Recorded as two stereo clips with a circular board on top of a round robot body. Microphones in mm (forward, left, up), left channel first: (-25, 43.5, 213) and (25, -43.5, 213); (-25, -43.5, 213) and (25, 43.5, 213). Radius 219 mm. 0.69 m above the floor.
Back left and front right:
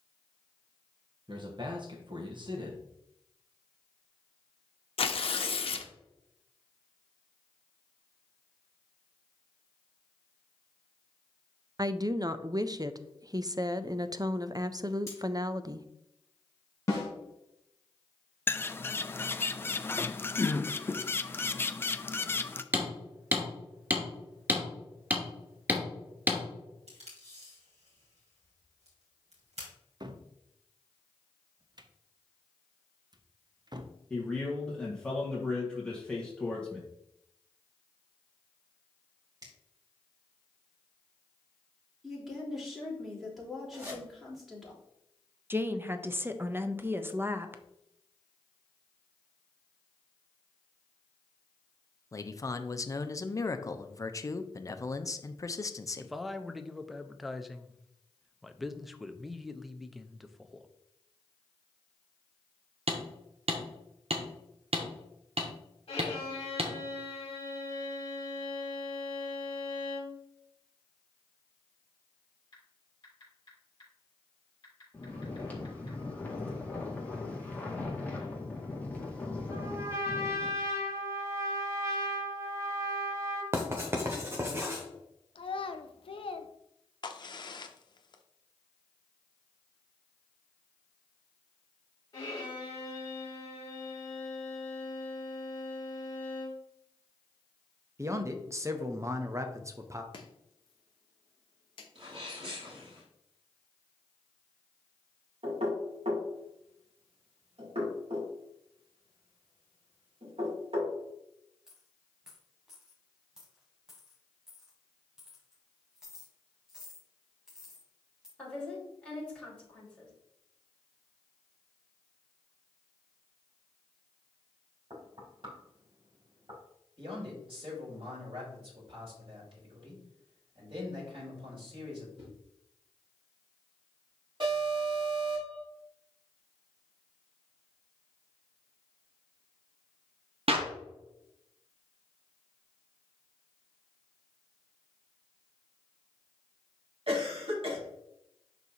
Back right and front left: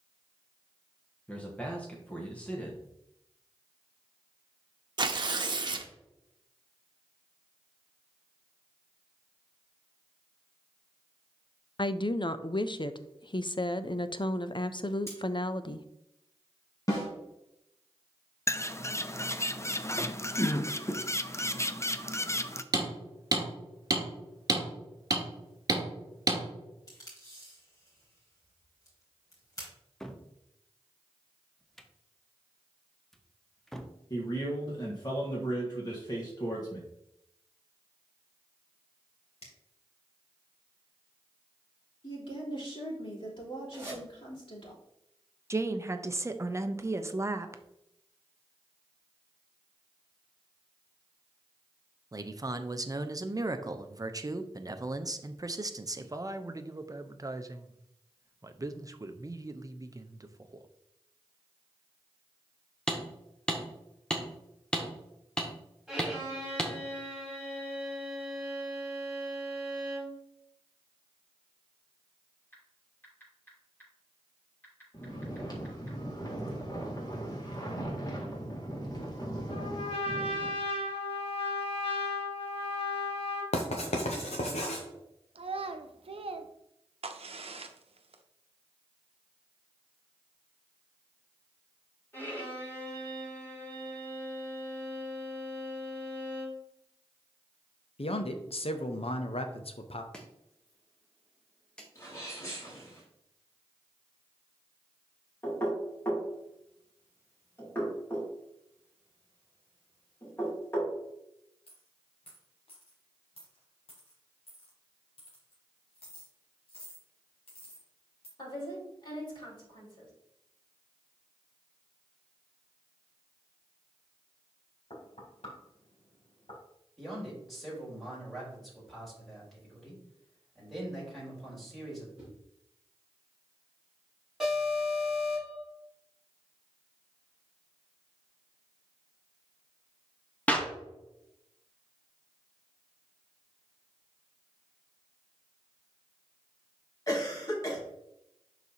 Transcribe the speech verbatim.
There's a basket for you to sit in. I do not wish it, he said in a tone of absolute finality. He reeled and fell on the bridge with his face towards me. He again assured me that the watch had been constant. Jane had to sit on Anthea's lap. Lady Fawn was known as a miracle of virtue, benevolence, and persistency. If I were to give up advertising, my business would immediately begin to fall. Beyond it, several minor rapids were part. A visit and its consequences. Beyond it, several minor rapids were passed without difficulty, and then they came upon a series of...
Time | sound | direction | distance
1.3 | a man speaking | 45° right | 1.3 m
5.0 | tearing paper | 105° left | 0.9 m
11.8 | a woman speaking | 100° right | 0.7 m
15.1 | cutlery clinking | straight behind | 4 m
16.9 | a snare drum | 175° right | 1.7 m
18.5 | a bird | 175° right | 0.6 m
22.7 | hammering | 10° left | 3 m
26.9 | tape being pulled | 65° right | 3.5 m
30.0 | a cupboard door | 35° right | 0.9 m
34.1 | a man speaking | 160° right | 1.6 m
39.4 | a finger snap | 110° right | 2.5 m
42.0 | a woman speaking | 150° right | 3.5 m
43.7 | a zipper | 5° right | 3.5 m
45.5 | a woman speaking | 5° left | 0.8 m
52.1 | a man speaking | 85° left | 0.9 m
56.0 | a man speaking | 30° left | 0.9 m
62.9 | hammering | 35° right | 0.8 m
65.9 | a violin | 150° left | 2.5 m
72.5 | typing on a keyboard | 170° left | 3.5 m
74.9 | snoring | 165° right | 2 m
79.5 | a trumpet | 120° right | 2.5 m
83.5 | writing | 125° right | 0.9 m
85.3 | a child speaking | 85° left | 0.7 m
87.0 | a crack | 75° left | 0.8 m
92.1 | a violin | 175° left | 3 m
98.0 | a man speaking | 120° right | 0.8 m
100.1 | chopping | 160° left | 0.8 m
102.0 | a sneeze | 65° right | 2.5 m
105.4 | knocking | 50° right | 3 m
111.7 | a dropped coin | 145° right | 1.1 m
118.4 | a woman speaking | 160° right | 4 m
124.9 | knocking | 100° right | 2.5 m
127.0 | a man speaking | 30° right | 4 m
132.2 | a whoosh | 20° right | 3.5 m
134.4 | an alarm | 25° right | 4 m
140.5 | a clap | 45° right | 1.4 m
147.1 | a cough | 70° right | 2 m